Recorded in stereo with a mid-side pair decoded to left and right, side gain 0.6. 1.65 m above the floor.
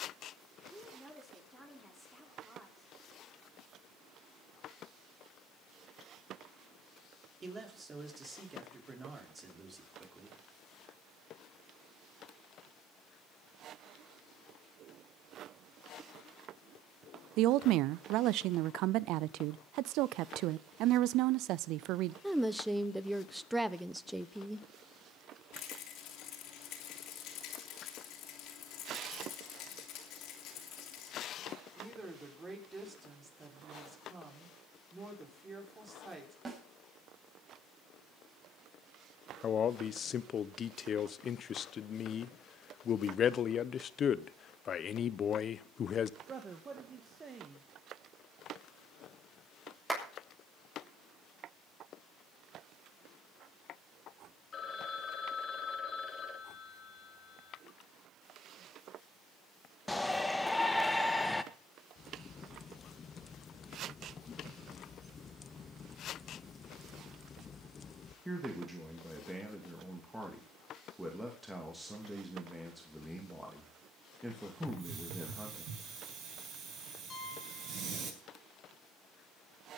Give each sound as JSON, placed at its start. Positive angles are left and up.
{"t": 0.7, "sound": "a woman speaking", "azimuth_deg": -10, "distance_m": 4.5}
{"t": 7.4, "sound": "a man speaking", "azimuth_deg": -25, "distance_m": 4.5}
{"t": 17.4, "sound": "a woman speaking", "azimuth_deg": -65, "distance_m": 0.5}
{"t": 22.2, "sound": "a woman speaking", "azimuth_deg": -5, "distance_m": 1.0}
{"t": 25.5, "sound": "a rattle", "azimuth_deg": 65, "distance_m": 3.0}
{"t": 31.7, "sound": "a woman speaking", "azimuth_deg": -25, "distance_m": 5.5}
{"t": 36.5, "sound": "a snare drum", "azimuth_deg": -25, "distance_m": 4.5}
{"t": 39.4, "sound": "a man speaking", "azimuth_deg": 40, "distance_m": 0.8}
{"t": 46.3, "sound": "a man speaking", "azimuth_deg": -30, "distance_m": 1.7}
{"t": 49.9, "sound": "a clap", "azimuth_deg": -5, "distance_m": 7.0}
{"t": 54.5, "sound": "a phone ringing", "azimuth_deg": 40, "distance_m": 2.0}
{"t": 59.9, "sound": "a shout", "azimuth_deg": 10, "distance_m": 1.6}
{"t": 62.0, "sound": "a crack", "azimuth_deg": 30, "distance_m": 0.8}
{"t": 68.2, "sound": "a man speaking", "azimuth_deg": -5, "distance_m": 3.0}
{"t": 74.7, "sound": "a hiss", "azimuth_deg": -55, "distance_m": 7.0}
{"t": 77.1, "sound": "a piano", "azimuth_deg": 35, "distance_m": 4.0}